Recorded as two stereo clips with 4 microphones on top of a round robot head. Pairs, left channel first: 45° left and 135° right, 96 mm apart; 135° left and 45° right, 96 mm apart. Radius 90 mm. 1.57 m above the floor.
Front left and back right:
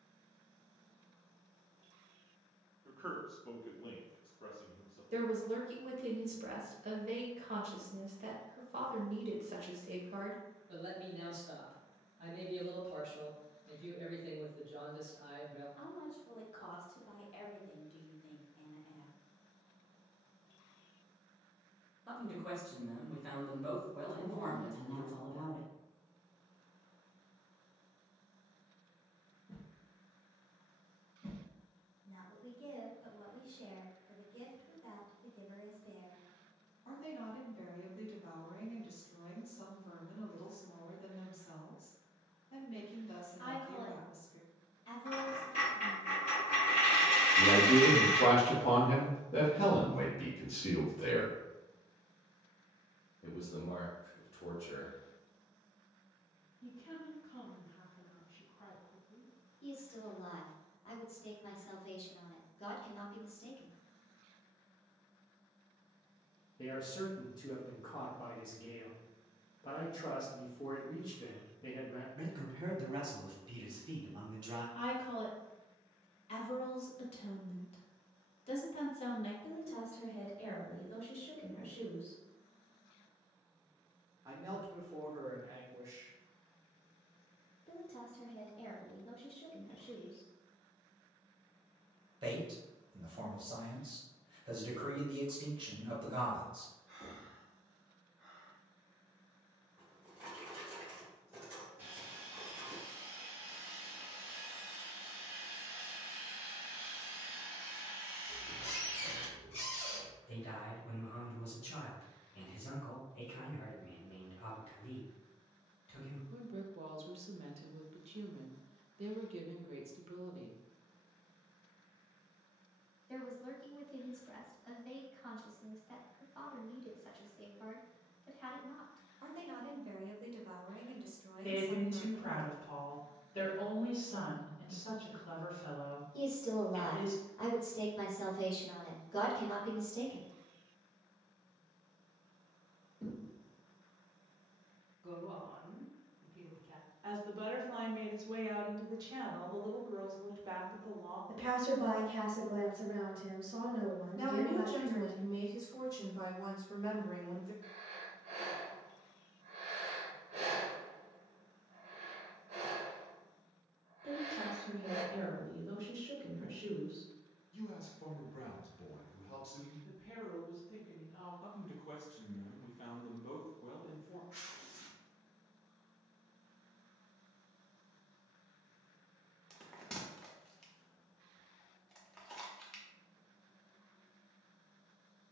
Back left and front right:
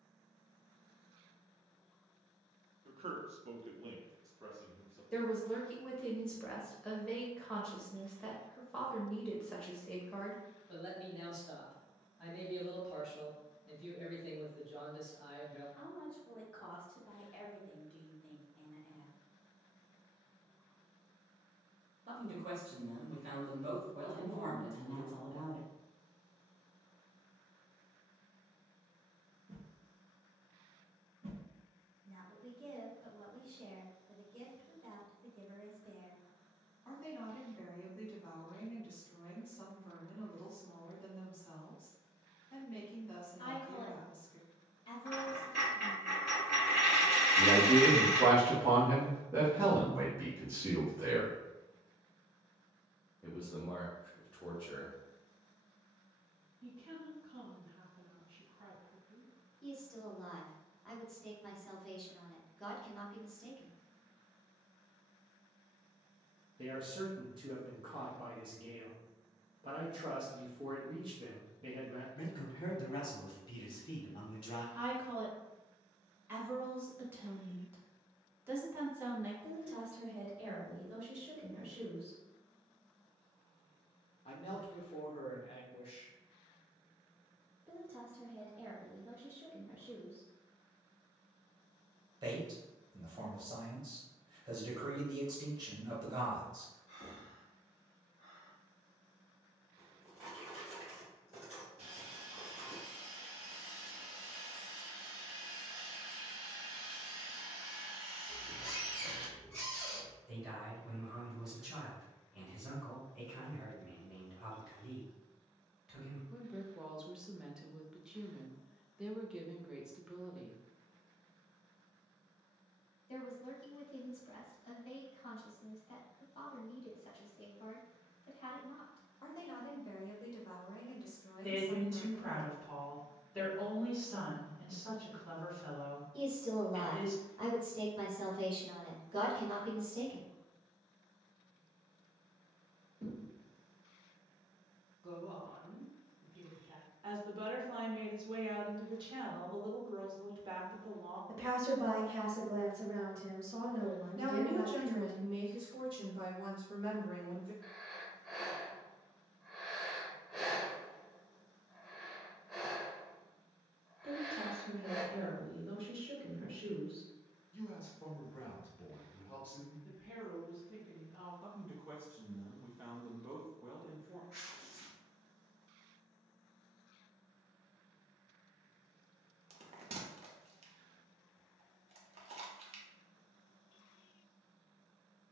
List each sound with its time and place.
2.9 s a man speaking: 75° right, 0.7 m; by 5.0 s 25° left, 1.2 m
5.1 s a woman speaking: 145° right, 0.6 m
10.7 s a man speaking: 125° right, 0.8 m
15.8 s a woman speaking: 55° left, 0.7 m
22.1 s a man speaking: 50° right, 0.9 m
24.1 s a woman speaking: 5° right, 1.8 m
29.5 s a whoosh: 25° right, 0.6 m
32.0 s a woman speaking: 5° right, 1.6 m
36.9 s a woman speaking: 60° left, 1.3 m
43.4 s a woman speaking: 90° left, 0.8 m
45.0 s a dropped coin: 50° left, 1.9 m
47.4 s a man speaking: 20° left, 0.8 m
53.2 s a man speaking: 55° left, 0.5 m
56.6 s a woman speaking: straight ahead, 1.8 m
59.6 s a woman speaking: 50° left, 0.8 m
66.6 s a man speaking: 5° right, 0.7 m
72.2 s a man speaking: 175° left, 0.7 m
74.8 s a woman speaking: 25° left, 0.9 m
79.4 s a woman speaking: 35° left, 1.5 m
84.2 s a man speaking: 165° left, 0.6 m
87.7 s a woman speaking: 25° left, 0.5 m
92.2 s a man speaking: 95° right, 1.0 m
96.9 s breathing: 135° left, 0.8 m
99.8 s a drawer: 85° right, 1.2 m
101.8 s sawing: 65° right, 0.8 m
108.3 s a squeak: 60° left, 1.5 m
110.3 s a man speaking: 40° left, 1.5 m
116.3 s a woman speaking: 130° right, 0.5 m
123.1 s a woman speaking: 130° left, 0.8 m
129.2 s a woman speaking: 170° right, 0.6 m
131.4 s a woman speaking: 55° left, 1.5 m
136.1 s a woman speaking: 5° right, 1.3 m
143.0 s a thud: 45° right, 1.3 m
145.0 s a woman speaking: 105° right, 1.0 m
147.0 s a woman speaking: 85° right, 0.8 m
151.3 s a woman speaking: 105° right, 0.7 m
154.2 s a woman speaking: 10° right, 1.3 m
157.6 s breathing: 135° right, 0.6 m
164.0 s a woman speaking: 80° right, 0.8 m
167.5 s a man speaking: 65° left, 0.8 m
169.8 s a woman speaking: 35° left, 1.2 m
171.4 s a man speaking: 25° left, 0.5 m
174.3 s tearing paper: 50° left, 1.1 m
179.5 s a bell: 40° right, 0.6 m